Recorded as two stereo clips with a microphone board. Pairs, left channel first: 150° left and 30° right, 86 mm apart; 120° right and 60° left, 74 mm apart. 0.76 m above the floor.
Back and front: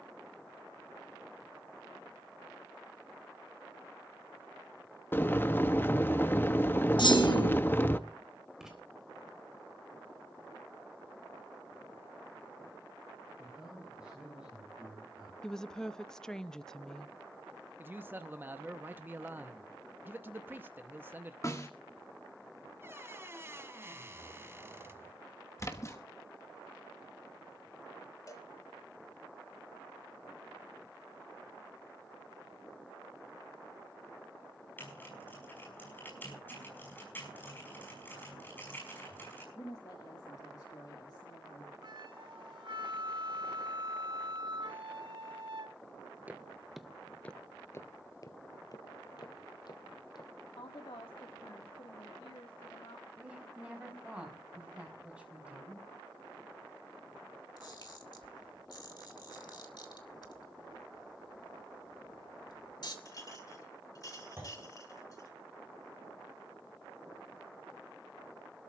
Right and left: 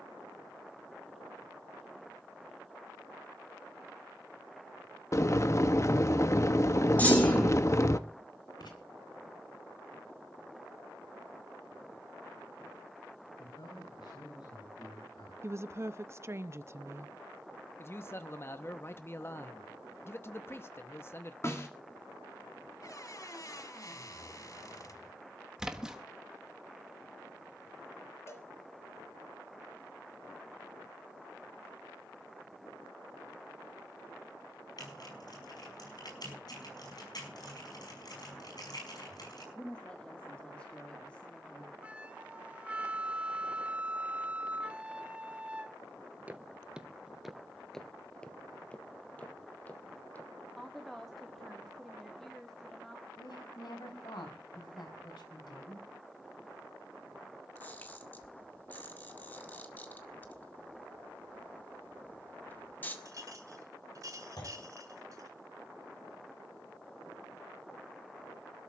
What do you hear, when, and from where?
5.1 s boiling: 150° right, 0.6 m
7.0 s a clunk: 175° left, 7 m
8.6 s writing: 115° right, 3.5 m
13.4 s a man speaking: 110° right, 9 m
15.4 s a woman speaking: 70° left, 0.5 m
17.8 s a man speaking: 85° right, 0.8 m
21.4 s a snare drum: 165° right, 1.9 m
22.8 s a squeak: 90° right, 1.1 m
25.6 s a splash: 135° left, 1.2 m
28.3 s a cowbell: 165° right, 2 m
34.8 s typing on a keyboard: 145° right, 5.5 m
39.5 s a woman speaking: 170° left, 1.6 m
41.8 s a flute: 10° right, 1.6 m
46.3 s footsteps: 15° left, 0.8 m; by 50.3 s 175° left, 1.9 m
50.6 s a woman speaking: 155° left, 1.2 m
53.2 s a woman speaking: 110° right, 4.5 m
57.6 s a camera shutter: 175° left, 1.9 m
63.0 s a clink: 100° left, 2.5 m
64.4 s a clunk: 90° right, 4.5 m